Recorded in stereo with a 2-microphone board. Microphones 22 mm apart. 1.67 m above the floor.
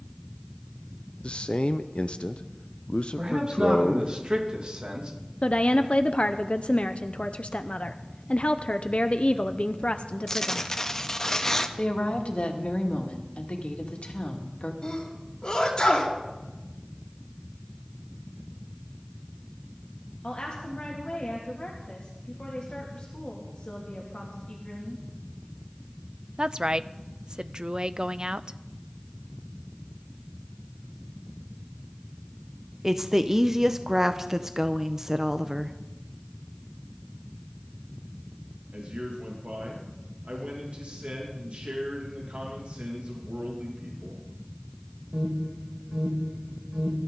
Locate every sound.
1.2 s a man speaking: 55° left (ahead or behind), 0.6 m
3.2 s a man speaking: 40° right (ahead or behind), 2.5 m
5.4 s a woman speaking: 60° left (ahead or behind), 0.7 m
10.3 s tearing paper: 25° left (ahead or behind), 1.1 m
11.8 s a woman speaking: 70° left (ahead or behind), 2 m
14.8 s a sneeze: 40° left (ahead or behind), 4.5 m
20.2 s a woman speaking: 60° left (ahead or behind), 2.5 m
26.4 s a woman speaking: 40° right (ahead or behind), 0.5 m
32.8 s a woman speaking: 20° right (ahead or behind), 0.6 m
38.7 s a man speaking: 65° right (ahead or behind), 2.5 m
45.1 s an alarm: 50° right (ahead or behind), 2.5 m